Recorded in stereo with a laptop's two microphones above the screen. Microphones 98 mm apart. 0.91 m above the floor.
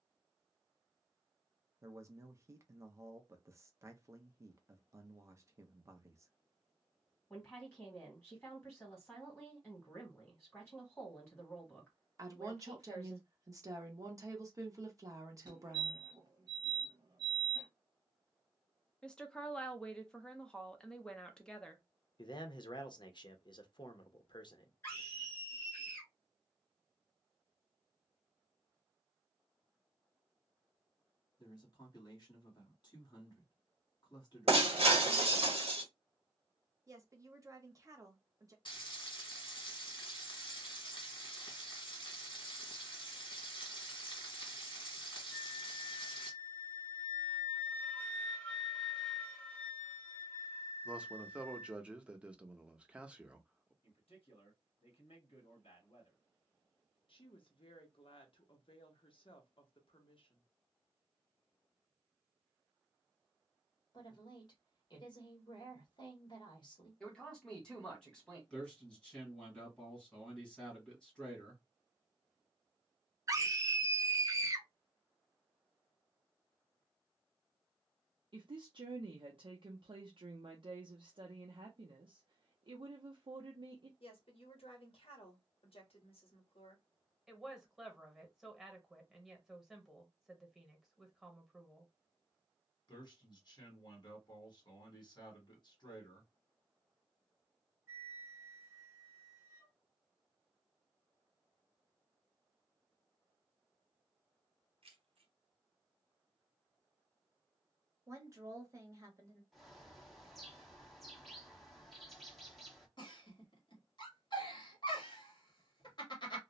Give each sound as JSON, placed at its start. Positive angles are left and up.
{"t": 1.8, "sound": "a man speaking", "side_deg": -30, "distance_m": 0.5}
{"t": 7.3, "sound": "a woman speaking", "side_deg": 20, "distance_m": 1.5}
{"t": 12.2, "sound": "a woman speaking", "side_deg": -35, "distance_m": 0.7}
{"t": 15.5, "sound": "a fire alarm", "side_deg": -35, "distance_m": 1.4}
{"t": 19.0, "sound": "a woman speaking", "side_deg": 10, "distance_m": 0.6}
{"t": 22.2, "sound": "a man speaking", "side_deg": 50, "distance_m": 0.7}
{"t": 24.8, "sound": "a scream", "side_deg": 25, "distance_m": 0.6}
{"t": 31.4, "sound": "a man speaking", "side_deg": 45, "distance_m": 1.3}
{"t": 34.5, "sound": "breaking glass", "side_deg": -80, "distance_m": 0.9}
{"t": 36.9, "sound": "a woman speaking", "side_deg": -35, "distance_m": 0.9}
{"t": 38.6, "sound": "frying", "side_deg": 55, "distance_m": 1.5}
{"t": 45.3, "sound": "a flute", "side_deg": 10, "distance_m": 0.9}
{"t": 50.9, "sound": "a man speaking", "side_deg": -10, "distance_m": 0.7}
{"t": 53.8, "sound": "a man speaking", "side_deg": 75, "distance_m": 1.3}
{"t": 57.1, "sound": "a woman speaking", "side_deg": 60, "distance_m": 0.9}
{"t": 63.9, "sound": "a woman speaking", "side_deg": 50, "distance_m": 1.2}
{"t": 67.0, "sound": "a man speaking", "side_deg": 10, "distance_m": 1.2}
{"t": 68.5, "sound": "a man speaking", "side_deg": 10, "distance_m": 1.5}
{"t": 73.3, "sound": "a scream", "side_deg": -35, "distance_m": 0.6}
{"t": 78.3, "sound": "a woman speaking", "side_deg": -55, "distance_m": 0.5}
{"t": 84.0, "sound": "a woman speaking", "side_deg": 70, "distance_m": 1.1}
{"t": 87.3, "sound": "a woman speaking", "side_deg": -5, "distance_m": 1.1}
{"t": 92.9, "sound": "a man speaking", "side_deg": 45, "distance_m": 1.5}
{"t": 97.9, "sound": "a flute", "side_deg": -25, "distance_m": 0.9}
{"t": 104.8, "sound": "keys jangling", "side_deg": -75, "distance_m": 0.6}
{"t": 108.1, "sound": "a woman speaking", "side_deg": -30, "distance_m": 1.0}
{"t": 109.5, "sound": "a bird", "side_deg": 0, "distance_m": 0.6}
{"t": 113.0, "sound": "a giggle", "side_deg": 50, "distance_m": 1.1}